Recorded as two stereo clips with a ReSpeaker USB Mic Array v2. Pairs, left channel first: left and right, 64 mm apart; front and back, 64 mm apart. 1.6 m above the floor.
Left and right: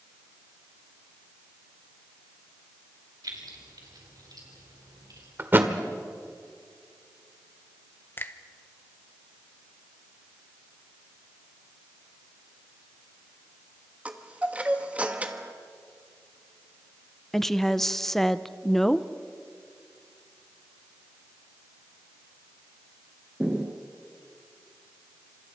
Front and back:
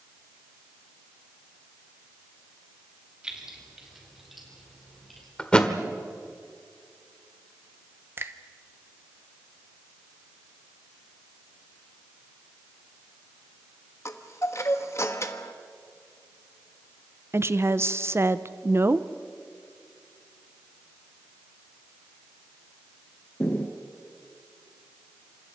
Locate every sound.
3.2 s keys jangling: 105° right, 3 m; by 5.3 s 85° right, 5 m
5.4 s a thud: 65° right, 1.5 m
8.2 s a finger snap: 135° left, 0.9 m
14.1 s a chime: 25° right, 1.4 m
17.3 s a woman speaking: 170° left, 0.7 m
23.4 s footsteps: 35° right, 1.7 m